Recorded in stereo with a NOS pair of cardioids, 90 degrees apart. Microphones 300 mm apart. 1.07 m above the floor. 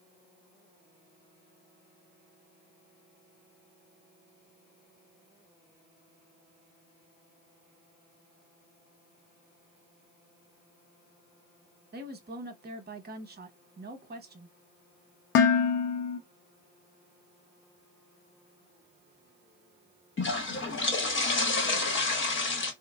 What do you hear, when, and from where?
11.9 s a woman speaking: 35° right, 1.0 m
15.3 s dishes clattering: 60° left, 0.7 m
20.2 s a toilet flushing: 40° left, 1.1 m